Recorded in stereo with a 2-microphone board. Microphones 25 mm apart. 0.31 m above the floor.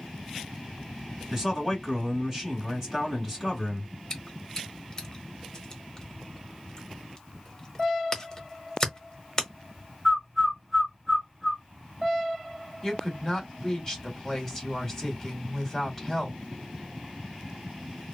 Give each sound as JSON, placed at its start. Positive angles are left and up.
{"t": 1.3, "sound": "a man speaking", "side_deg": -10, "distance_m": 2.0}
{"t": 4.1, "sound": "chewing", "side_deg": 25, "distance_m": 1.1}
{"t": 10.1, "sound": "a bird", "side_deg": -5, "distance_m": 0.7}
{"t": 12.8, "sound": "a woman speaking", "side_deg": 10, "distance_m": 1.9}